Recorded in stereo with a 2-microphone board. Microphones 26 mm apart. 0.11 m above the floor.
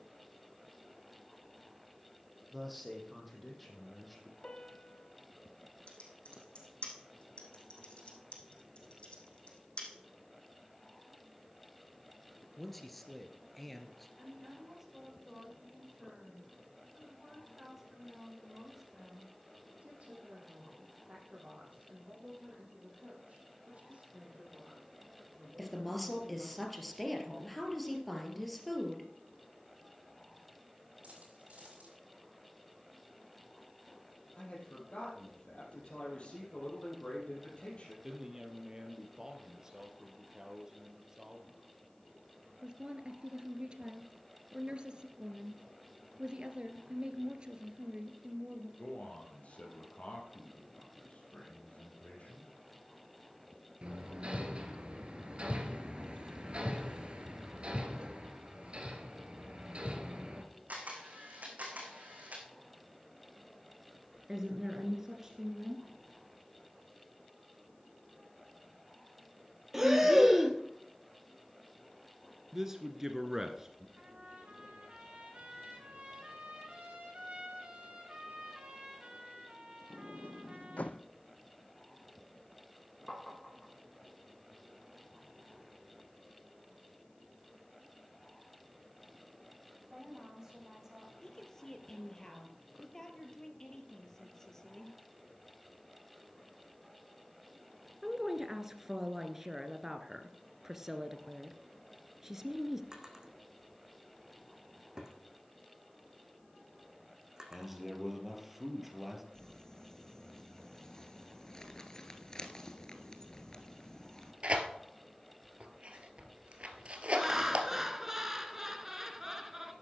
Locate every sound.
2.5 s a man speaking: 5° left (ahead or behind), 3 m
4.4 s a piano: 50° left (ahead or behind), 2.5 m
5.9 s typing on a keyboard: 40° left (ahead or behind), 4.5 m
12.6 s a man speaking: centre (ahead or behind), 1.6 m
14.2 s a woman speaking: 5° right (ahead or behind), 6.5 m
19.8 s a woman speaking: 50° right (ahead or behind), 5.5 m
25.6 s a woman speaking: 5° left (ahead or behind), 2.5 m
31.0 s a dropped coin: 60° right (ahead or behind), 7 m
34.4 s a man speaking: 45° left (ahead or behind), 4 m
38.0 s a man speaking: 25° right (ahead or behind), 2 m
42.6 s a woman speaking: 40° right (ahead or behind), 1.4 m
48.8 s a man speaking: 60° left (ahead or behind), 3.5 m
53.8 s hammering: 45° right (ahead or behind), 2.0 m
60.7 s a camera shutter: 80° right, 3.5 m
64.3 s a woman speaking: 15° right (ahead or behind), 1.8 m
69.7 s breathing: 20° right (ahead or behind), 1.3 m
72.5 s a man speaking: 20° right (ahead or behind), 1.2 m
74.0 s a trumpet: 45° right (ahead or behind), 3.5 m
79.9 s a sliding door: 65° left (ahead or behind), 0.8 m
83.1 s tapping: 15° left (ahead or behind), 5.5 m
89.9 s a woman speaking: 15° right (ahead or behind), 6.5 m
91.2 s a woman speaking: 15° left (ahead or behind), 2 m
98.0 s a woman speaking: 10° right (ahead or behind), 1.2 m
102.9 s a drawer: 30° right (ahead or behind), 2.5 m
107.5 s a man speaking: 10° right (ahead or behind), 3 m
109.3 s crumpling: 25° left (ahead or behind), 1.5 m
114.4 s tearing paper: 55° right (ahead or behind), 1.7 m
117.1 s laughter: 15° right (ahead or behind), 1.3 m